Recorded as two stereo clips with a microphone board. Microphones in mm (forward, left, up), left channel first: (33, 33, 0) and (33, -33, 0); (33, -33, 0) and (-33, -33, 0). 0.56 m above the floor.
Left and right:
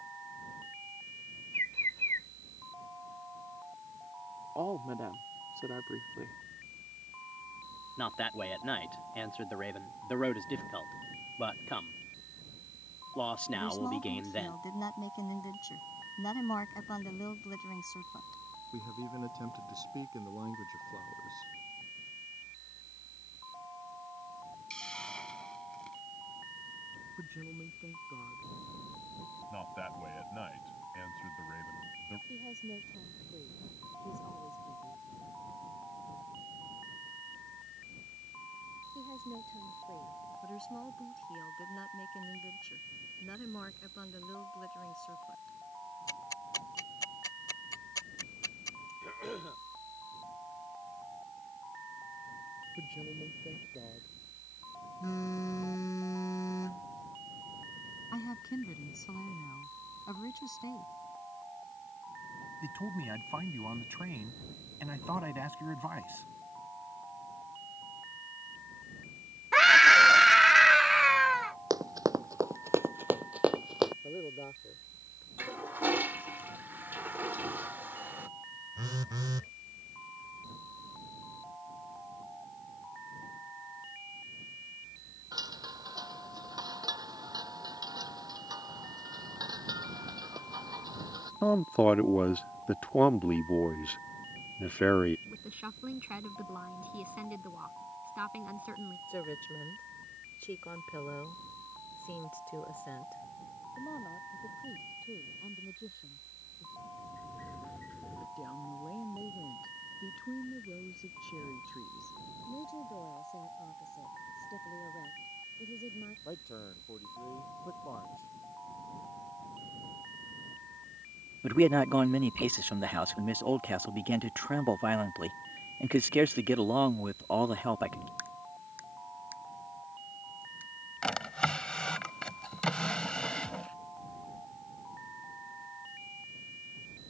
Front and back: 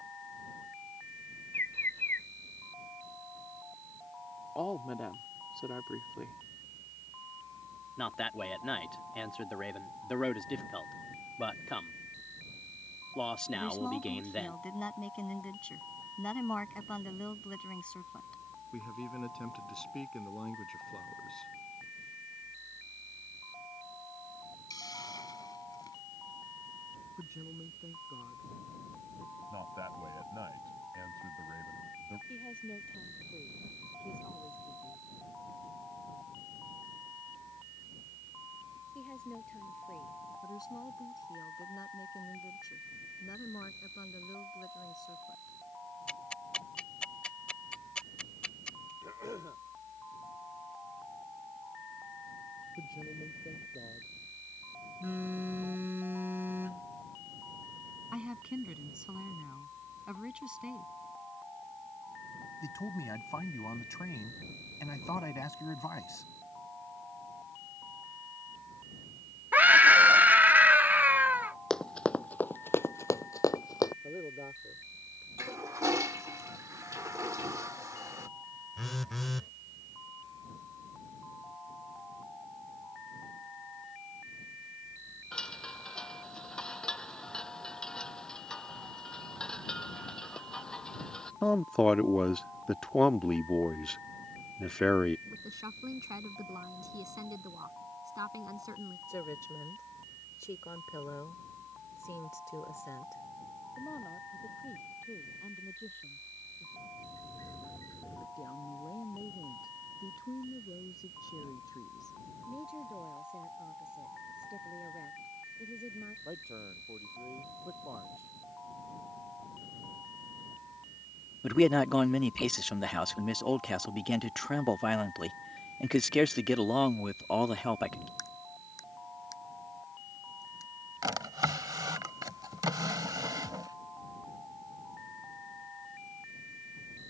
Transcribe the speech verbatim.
"All, madame," said I briefly. "Not that way at night," answered the raven. "The road is difficult. But come. Loss now will be gained then." Did not make an indenture, not a mark upon the little glittering circlet. We have even attempted to speak in the language of flowers. But gentlemen, thank God. "Not that way at night," answered the raven. The he has no time free. He's always busy. He has no time free. But her small boot heel did not make an indenture, not a mark upon the little glittering circlet. But gentlemen, thank God. I have kindred in Salerno, of rich estate. They told me I'd find you on the train, and I thought I'd ask your advice. The little doctor. Tom thought it was the Twombly boys, nefarious. With the shuffling tread of the blind, he ascended the walk, stopping uncertainly. Sir Richmond, cheek on pillow, seemed to assent. The monarch, the priest, too, and the magician. Down the lane they went, between the rows of cherry trees. Major Doyle sat opposite, stiffly erect, with his admired... Right turn, forty-three, quick march. But we had not gone many paces from the house when Miss Oldcastle began to tremble violently, and could scarcely get along with all the help I could.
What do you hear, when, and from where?
1.5 s a bird: 55° left
4.5 s a woman speaking: 75° right
8.0 s a man speaking: 60° left
13.5 s a woman speaking: 75° left
18.7 s a man speaking: 80° right
24.7 s a hiss: 10° left
27.2 s a man speaking: 140° right
29.5 s a man speaking: straight behind
32.3 s a woman speaking: 70° right
39.0 s a woman speaking: 75° right
40.4 s a woman speaking: 10° left
46.1 s ticking: 75° left
49.0 s a cough: 175° right
52.8 s a man speaking: 10° left
55.0 s a phone buzzing: 125° left
58.1 s a woman speaking: 105° left
62.6 s a man speaking: 35° right
69.5 s a scream: 170° right
71.7 s running footsteps: 80° right; by 73.9 s 5° right
74.0 s a man speaking: 140° left
75.4 s a toilet flushing: 145° right
78.8 s a phone buzzing: 85° right
85.3 s a chime: 80° right
91.4 s a man speaking: 65° left
95.3 s a woman speaking: 155° right
99.1 s a woman speaking: 35° left
103.8 s a woman speaking: 60° left
107.0 s a sliding door: 20° left
108.4 s a woman speaking: 5° left
112.5 s a woman speaking: 105° left
116.2 s a man speaking: 130° left
121.4 s a man speaking: 80° right
128.2 s a crack: 30° right
131.0 s a drawer: 165° left
133.4 s a gunshot: 160° left